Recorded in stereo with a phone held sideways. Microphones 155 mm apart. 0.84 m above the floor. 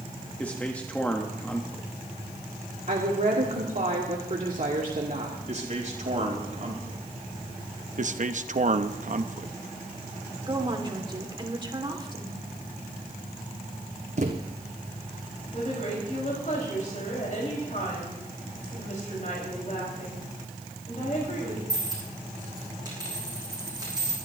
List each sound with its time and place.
0.4 s a man speaking: 10° left (ahead or behind), 1.1 m
2.9 s a woman speaking: 55° right (ahead or behind), 2 m
5.5 s a man speaking: 50° right (ahead or behind), 4 m
8.0 s a man speaking: 55° right (ahead or behind), 0.8 m
10.5 s a woman speaking: 30° right (ahead or behind), 2.5 m
14.2 s a thud: 50° right (ahead or behind), 2.0 m
15.5 s a woman speaking: 55° left (ahead or behind), 5 m
21.7 s a dropped coin: 25° right (ahead or behind), 7 m